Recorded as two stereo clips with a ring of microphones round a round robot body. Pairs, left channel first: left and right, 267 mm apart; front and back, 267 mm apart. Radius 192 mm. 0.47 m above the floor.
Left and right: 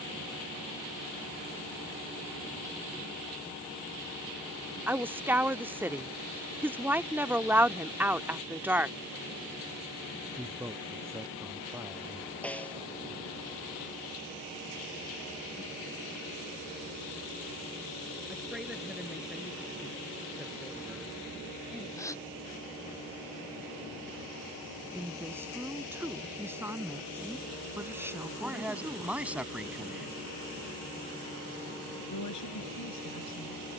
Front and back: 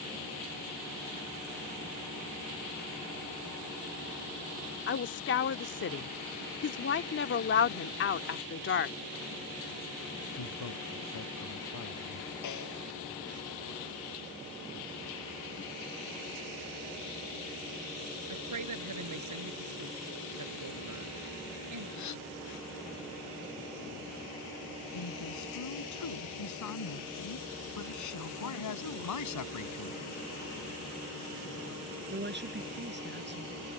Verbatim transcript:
I will scour the city. His wife never allowed him out after dark. You both were set on fire then. Afraid of having my secret discovered, in, in this room too, he saw nothing but a shelf full of jewels. Where had my suffering come in? Though I should be pleased to have some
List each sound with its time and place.
4.9 s a woman speaking: 10° right
10.4 s a man speaking: 10° right
12.4 s a snare drum: 5° left
18.3 s a man speaking: straight behind
22.0 s a gasp: 10° left
24.9 s a woman speaking: 10° right
28.4 s a man speaking: 5° right
32.1 s a woman speaking: 130° left